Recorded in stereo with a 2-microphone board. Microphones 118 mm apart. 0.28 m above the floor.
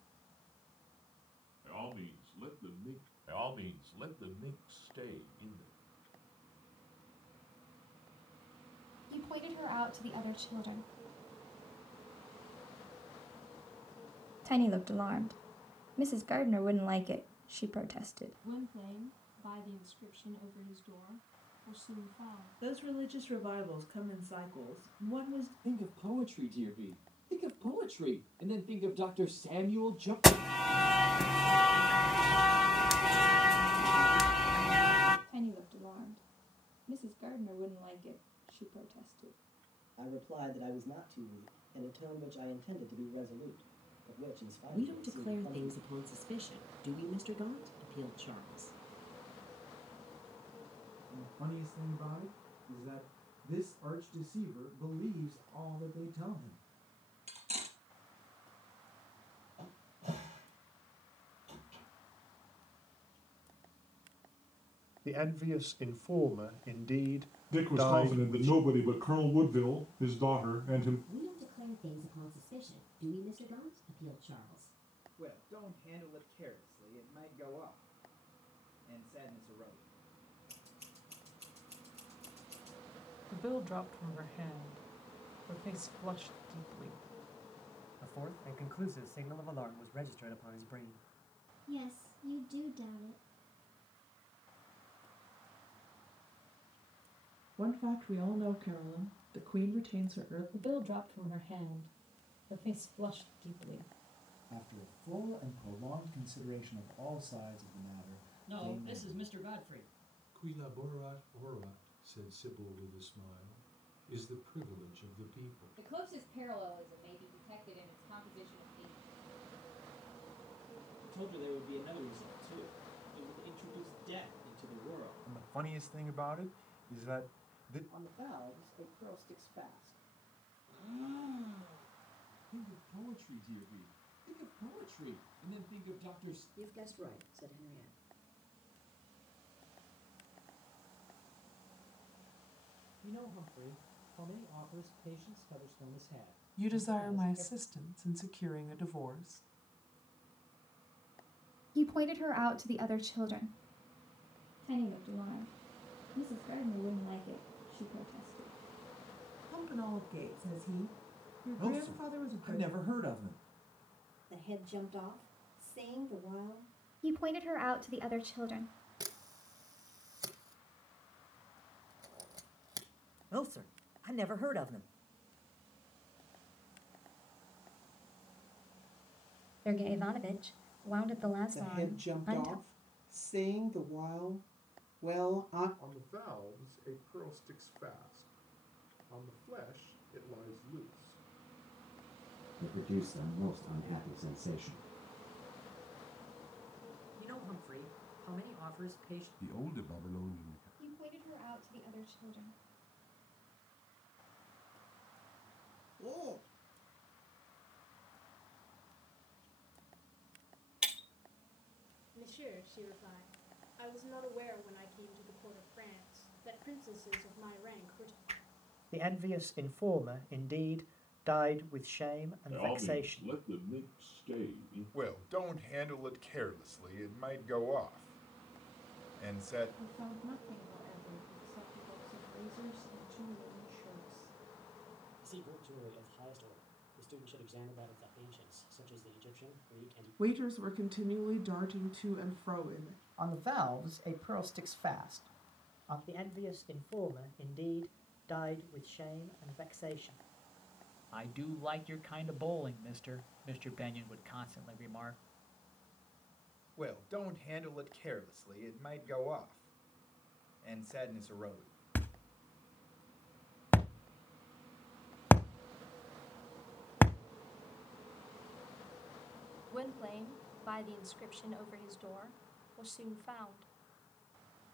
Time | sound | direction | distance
1.6 | a man speaking | 60° right (ahead or behind) | 3 m
3.3 | a man speaking | 40° right (ahead or behind) | 1.7 m
9.1 | a woman speaking | 50° right (ahead or behind) | 2 m
14.4 | a woman speaking | 25° right (ahead or behind) | 1.0 m
18.4 | a woman speaking | 75° right (ahead or behind) | 9.5 m
22.6 | a woman speaking | 65° right (ahead or behind) | 4 m
25.6 | a man speaking | 80° right | 7.5 m
30.2 | an alarm | centre (ahead or behind) | 1.1 m
35.3 | a woman speaking | 80° right | 8.5 m
40.0 | a man speaking | 65° right (ahead or behind) | 6.5 m
44.7 | a woman speaking | 60° right (ahead or behind) | 3 m
51.1 | a man speaking | 45° right (ahead or behind) | 3 m
57.3 | cutlery clinking | 70° right (ahead or behind) | 2.5 m
59.6 | a cupboard door | 80° right | 8 m
65.0 | a man speaking | 30° right (ahead or behind) | 1.2 m
67.5 | a man speaking | 30° right (ahead or behind) | 2.5 m
71.1 | a woman speaking | 65° right (ahead or behind) | 4 m
75.2 | a man speaking | 35° right (ahead or behind) | 3.5 m
80.5 | scissors | 65° right (ahead or behind) | 5 m
83.3 | a woman speaking | 5° right (ahead or behind) | 1.2 m
88.0 | a man speaking | 20° left (ahead or behind) | 1.3 m
91.7 | a woman speaking | 45° right (ahead or behind) | 4.5 m
97.6 | a woman speaking | 50° right (ahead or behind) | 3 m
100.5 | a woman speaking | 80° right | 7.5 m
104.5 | a man speaking | 45° right (ahead or behind) | 5.5 m
108.5 | a man speaking | 65° right (ahead or behind) | 3.5 m
110.3 | a man speaking | 60° right (ahead or behind) | 3 m
115.8 | a woman speaking | 65° right (ahead or behind) | 6.5 m
121.0 | a man speaking | 55° right (ahead or behind) | 4 m
125.3 | a man speaking | 10° right (ahead or behind) | 1.2 m
127.9 | a man speaking | 80° right | 8 m
130.7 | a blender | 65° right (ahead or behind) | 3 m
132.5 | a man speaking | 50° right (ahead or behind) | 6 m
136.6 | a woman speaking | 25° right (ahead or behind) | 4.5 m
143.0 | a man speaking | 70° right (ahead or behind) | 7.5 m
146.6 | a woman speaking | 5° left (ahead or behind) | 2 m
151.8 | a woman speaking | 30° right (ahead or behind) | 1.6 m
154.6 | a woman speaking | 60° right (ahead or behind) | 3.5 m
159.5 | a woman speaking | 25° right (ahead or behind) | 2.0 m
161.6 | a man speaking | 40° right (ahead or behind) | 1.9 m
164.3 | a woman speaking | 75° right (ahead or behind) | 6 m
167.0 | a woman speaking | 10° right (ahead or behind) | 1.0 m
169.0 | a camera shutter | 35° right (ahead or behind) | 1.0 m
173.3 | a man speaking | 25° right (ahead or behind) | 1.0 m
179.7 | a woman speaking | 5° right (ahead or behind) | 1.8 m
181.6 | a woman speaking | 75° right (ahead or behind) | 4 m
185.8 | a man speaking | 25° right (ahead or behind) | 3.5 m
192.6 | a man speaking | 65° right (ahead or behind) | 4.5 m
197.2 | a man speaking | 20° right (ahead or behind) | 3 m
199.4 | a man speaking | 25° left (ahead or behind) | 1.4 m
200.8 | a woman speaking | 80° right | 6.5 m
206.0 | a man speaking | 60° right (ahead or behind) | 4 m
210.8 | breaking glass | 5° right (ahead or behind) | 1.6 m
212.2 | a woman speaking | 30° right (ahead or behind) | 4 m
217.1 | a whoosh | 65° right (ahead or behind) | 0.7 m
218.9 | a man speaking | 20° right (ahead or behind) | 1.0 m
222.5 | a man speaking | 70° right (ahead or behind) | 8.5 m
224.9 | a man speaking | 5° right (ahead or behind) | 1.4 m
229.8 | a woman speaking | 30° right (ahead or behind) | 3 m
235.2 | a man speaking | 65° right (ahead or behind) | 7 m
240.2 | a woman speaking | 45° right (ahead or behind) | 2.5 m
243.2 | a man speaking | 45° right (ahead or behind) | 1.7 m
246.1 | a man speaking | 25° left (ahead or behind) | 1.0 m
251.1 | a man speaking | 5° right (ahead or behind) | 1.0 m
256.8 | a man speaking | 5° left (ahead or behind) | 1.5 m
261.9 | a thud | 15° left (ahead or behind) | 0.6 m
269.7 | a woman speaking | centre (ahead or behind) | 1.2 m